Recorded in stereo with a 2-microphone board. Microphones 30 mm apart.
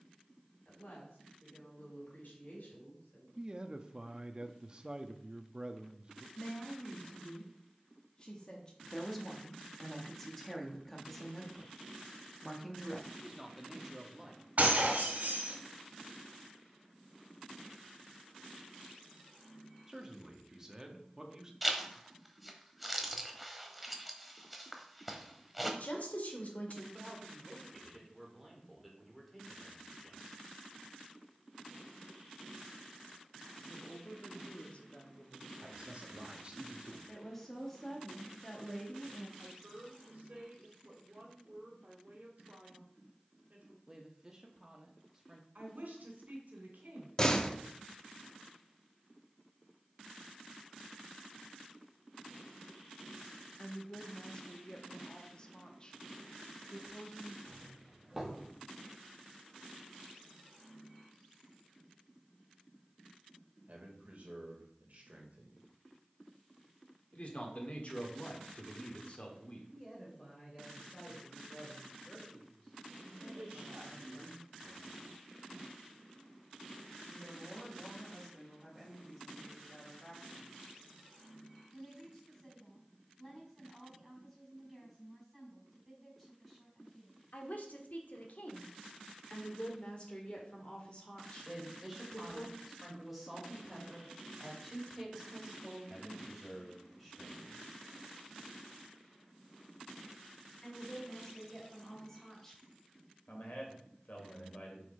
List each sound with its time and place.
0.7 s a woman speaking: 70° left (ahead or behind), 4 m
3.4 s a man speaking: 30° right (ahead or behind), 0.5 m
6.4 s a woman speaking: 30° left (ahead or behind), 1.3 m
8.8 s a woman speaking: 5° left (ahead or behind), 1.2 m
13.2 s a man speaking: 15° right (ahead or behind), 1.3 m
14.6 s breaking glass: 60° right (ahead or behind), 1.6 m
19.9 s a man speaking: 20° right (ahead or behind), 1.3 m
21.6 s a zipper: 5° right (ahead or behind), 1.0 m
25.6 s a woman speaking: 55° left (ahead or behind), 1.8 m
26.9 s a man speaking: centre (ahead or behind), 2.5 m
33.6 s a woman speaking: 50° left (ahead or behind), 1.0 m
35.6 s a man speaking: 35° right (ahead or behind), 0.9 m
37.1 s a woman speaking: 10° left (ahead or behind), 1.1 m
39.4 s a woman speaking: 65° right (ahead or behind), 2 m
43.9 s a woman speaking: 15° right (ahead or behind), 0.9 m
45.5 s a woman speaking: 70° right (ahead or behind), 2.5 m
47.2 s a door slam: 25° left (ahead or behind), 0.8 m
53.6 s a woman speaking: 30° left (ahead or behind), 0.7 m
57.5 s a doorbell: 10° right (ahead or behind), 1.8 m
63.7 s a man speaking: 55° right (ahead or behind), 2 m
67.1 s a man speaking: 45° left (ahead or behind), 1.8 m
69.7 s a man speaking: 25° left (ahead or behind), 3 m
73.2 s a man speaking: 55° right (ahead or behind), 2 m
77.0 s a woman speaking: 5° left (ahead or behind), 4 m
81.7 s a woman speaking: 5° left (ahead or behind), 5 m
87.3 s a woman speaking: 65° left (ahead or behind), 1.4 m
89.3 s a woman speaking: 35° left (ahead or behind), 1.8 m
91.5 s a woman speaking: 5° right (ahead or behind), 2.5 m
95.9 s a man speaking: 5° left (ahead or behind), 4.5 m
100.6 s a woman speaking: 20° left (ahead or behind), 3 m
103.3 s a man speaking: 70° left (ahead or behind), 2.5 m